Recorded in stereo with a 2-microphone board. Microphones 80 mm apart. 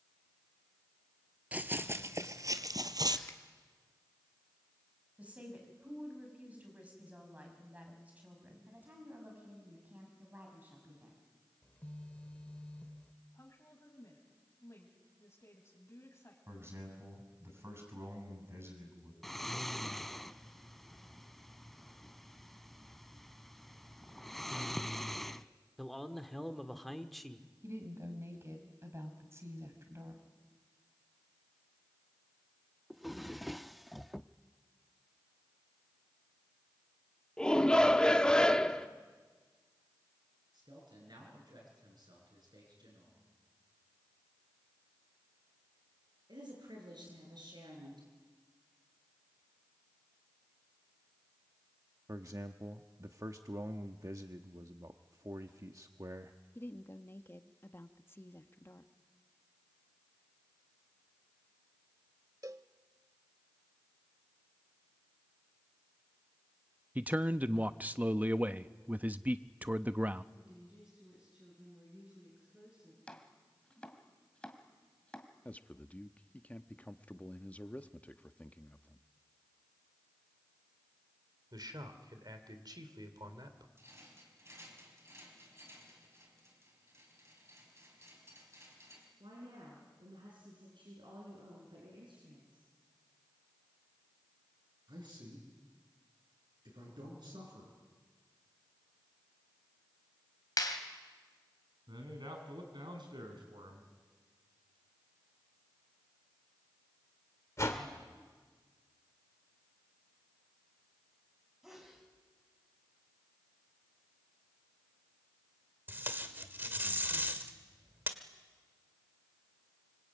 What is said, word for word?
To save it, who would refuse to risk his own life and that of his children? By the time you are located in your camp, the wagon shall be there. Punctual to the minute, Link, in a state of subdued excitement. For example, the first dwelling we visited was... Still on the helm of a high chief. He didn't go naked about the seas after dark. Skelton now addressed himself to the States General. It is a privilege to have a share in it. For example, the first dwelling we visited was about forty feet square. He didn't go naked about the seas after dark. He turned and walked slowly away, with his beak toward the ground. The dangers to which children were usually exposed to. As for the Duke, he can't be comfortable in his arithmetic for thinking of them. The shock had acted chiefly upon that part. Why now, when the Huskies have chewed all you own but your instruments? I see. If I don't suffer. Then you'd have to look downstairs for him.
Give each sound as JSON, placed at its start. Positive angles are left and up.
{"t": 1.5, "sound": "running footsteps", "side_deg": -20, "distance_m": 0.9}
{"t": 3.3, "sound": "a finger snap", "side_deg": 40, "distance_m": 1.3}
{"t": 5.2, "sound": "a woman speaking", "side_deg": -20, "distance_m": 6.0}
{"t": 8.7, "sound": "a woman speaking", "side_deg": -25, "distance_m": 5.5}
{"t": 11.6, "sound": "a phone buzzing", "side_deg": 15, "distance_m": 1.5}
{"t": 13.3, "sound": "a woman speaking", "side_deg": 35, "distance_m": 4.5}
{"t": 16.5, "sound": "a man speaking", "side_deg": -35, "distance_m": 6.5}
{"t": 19.2, "sound": "snoring", "side_deg": 5, "distance_m": 0.7}
{"t": 25.8, "sound": "a man speaking", "side_deg": 0, "distance_m": 1.6}
{"t": 27.6, "sound": "a woman speaking", "side_deg": -35, "distance_m": 4.0}
{"t": 32.9, "sound": "a drawer", "side_deg": 0, "distance_m": 0.5}
{"t": 37.4, "sound": "a shout", "side_deg": 10, "distance_m": 1.2}
{"t": 40.5, "sound": "a man speaking", "side_deg": -65, "distance_m": 9.5}
{"t": 46.3, "sound": "a woman speaking", "side_deg": -70, "distance_m": 9.5}
{"t": 52.1, "sound": "a man speaking", "side_deg": -45, "distance_m": 1.0}
{"t": 56.5, "sound": "a woman speaking", "side_deg": 30, "distance_m": 1.1}
{"t": 62.4, "sound": "a cowbell", "side_deg": -45, "distance_m": 0.8}
{"t": 67.0, "sound": "a man speaking", "side_deg": -20, "distance_m": 0.6}
{"t": 70.3, "sound": "a woman speaking", "side_deg": -15, "distance_m": 8.0}
{"t": 73.1, "sound": "chopping", "side_deg": 15, "distance_m": 2.0}
{"t": 75.5, "sound": "a man speaking", "side_deg": 20, "distance_m": 0.8}
{"t": 81.5, "sound": "a man speaking", "side_deg": -60, "distance_m": 3.0}
{"t": 83.8, "sound": "a rattle", "side_deg": -35, "distance_m": 5.0}
{"t": 89.2, "sound": "a woman speaking", "side_deg": -85, "distance_m": 7.0}
{"t": 94.9, "sound": "a man speaking", "side_deg": -65, "distance_m": 8.0}
{"t": 100.6, "sound": "a clap", "side_deg": 50, "distance_m": 3.0}
{"t": 101.9, "sound": "a man speaking", "side_deg": -75, "distance_m": 5.5}
{"t": 107.6, "sound": "a whoosh", "side_deg": 40, "distance_m": 2.5}
{"t": 111.6, "sound": "a sneeze", "side_deg": -5, "distance_m": 5.5}
{"t": 115.9, "sound": "tape being pulled", "side_deg": -25, "distance_m": 1.6}